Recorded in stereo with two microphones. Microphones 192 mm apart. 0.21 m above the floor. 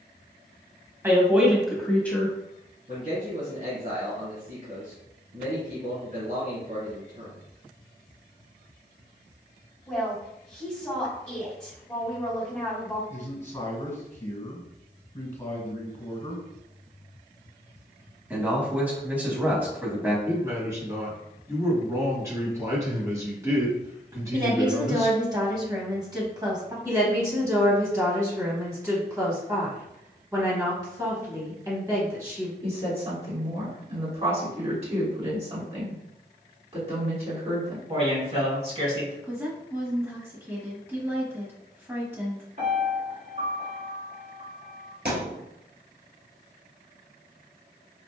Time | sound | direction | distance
1.0 | a woman speaking | 15° right (ahead or behind) | 1.1 m
2.9 | a man speaking | 55° right (ahead or behind) | 2.0 m
9.9 | a woman speaking | 5° left (ahead or behind) | 1.6 m
13.1 | a man speaking | 15° left (ahead or behind) | 1.5 m
18.3 | a man speaking | 10° right (ahead or behind) | 1.0 m
20.3 | a man speaking | 20° right (ahead or behind) | 1.2 m
24.3 | a woman speaking | 25° right (ahead or behind) | 1.0 m
26.9 | a woman speaking | 20° right (ahead or behind) | 1.2 m
32.6 | a woman speaking | 35° right (ahead or behind) | 1.9 m
37.9 | a man speaking | 35° right (ahead or behind) | 1.9 m
39.2 | a woman speaking | 15° right (ahead or behind) | 1.0 m
42.6 | a piano | 50° right (ahead or behind) | 1.8 m
45.0 | a thud | 65° right (ahead or behind) | 1.3 m